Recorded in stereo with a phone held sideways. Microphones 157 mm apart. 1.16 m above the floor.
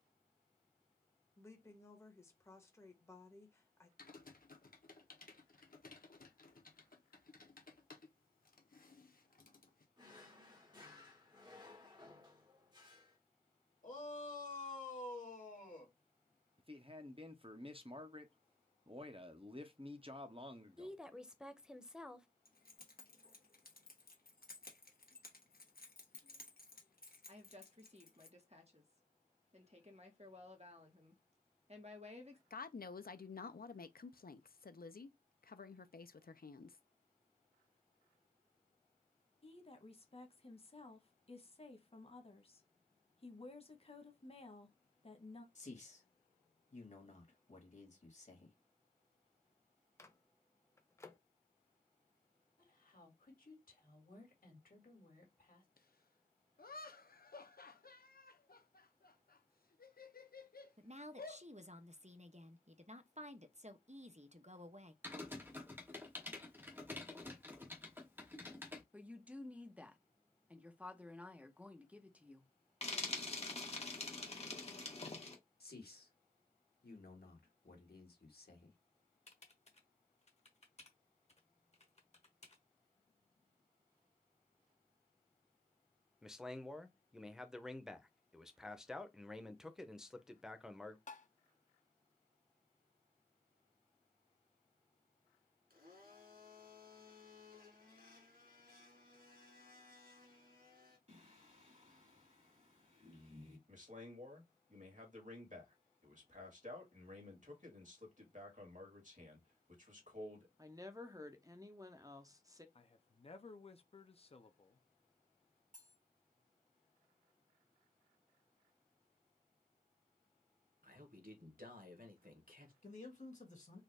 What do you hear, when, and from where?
1.4 s a woman speaking: 15° left (ahead or behind), 1.2 m
4.0 s typing on a keyboard: 65° left (ahead or behind), 0.9 m
10.0 s a drawer: 30° right (ahead or behind), 1.3 m
13.8 s a shout: 55° left (ahead or behind), 1.8 m
16.6 s a man speaking: 35° right (ahead or behind), 0.7 m
20.8 s a woman speaking: 5° right (ahead or behind), 0.6 m
22.4 s keys jangling: 70° left (ahead or behind), 1.2 m
27.3 s a woman speaking: 45° right (ahead or behind), 1.2 m
32.5 s a woman speaking: 70° left (ahead or behind), 0.5 m
39.4 s a woman speaking: 40° left (ahead or behind), 1.0 m
45.5 s a man speaking: 50° left (ahead or behind), 1.6 m
50.0 s a microwave: 15° left (ahead or behind), 0.5 m
52.6 s a woman speaking: 65° left (ahead or behind), 1.9 m
55.8 s laughter: 70° left (ahead or behind), 0.8 m
60.8 s a woman speaking: 45° right (ahead or behind), 0.5 m
65.0 s typing on a keyboard: 15° right (ahead or behind), 0.9 m
68.9 s a woman speaking: 10° right (ahead or behind), 0.9 m
72.8 s frying: 40° left (ahead or behind), 1.1 m
75.6 s a man speaking: 85° left, 1.6 m
79.3 s typing on a keyboard: 45° left (ahead or behind), 1.2 m
86.2 s a man speaking: 5° right (ahead or behind), 0.7 m
91.1 s tapping: 50° left (ahead or behind), 0.7 m
95.7 s a blender: 70° right (ahead or behind), 1.8 m
101.1 s singing: 45° right (ahead or behind), 2 m
103.7 s a man speaking: 55° right (ahead or behind), 1.9 m
110.6 s a woman speaking: 20° right (ahead or behind), 0.7 m
112.8 s a man speaking: 40° left (ahead or behind), 0.6 m
115.7 s cutlery clinking: 60° right (ahead or behind), 0.7 m
120.8 s a man speaking: 65° right (ahead or behind), 1.3 m
122.8 s a man speaking: 50° left (ahead or behind), 2 m